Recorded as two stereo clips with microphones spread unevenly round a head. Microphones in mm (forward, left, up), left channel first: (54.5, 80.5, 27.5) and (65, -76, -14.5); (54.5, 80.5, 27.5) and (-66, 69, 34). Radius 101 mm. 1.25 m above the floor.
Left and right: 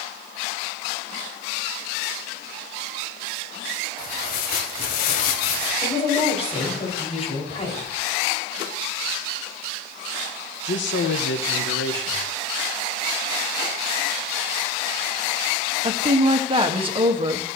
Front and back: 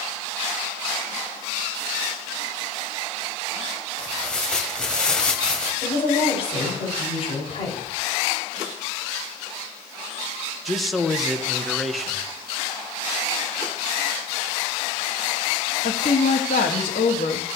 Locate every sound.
4.0 s tearing paper: 90° left, 2.5 m
5.8 s a woman speaking: 40° left, 6.5 m
10.7 s a man speaking: 95° left, 1.6 m
15.8 s a woman speaking: 35° right, 1.9 m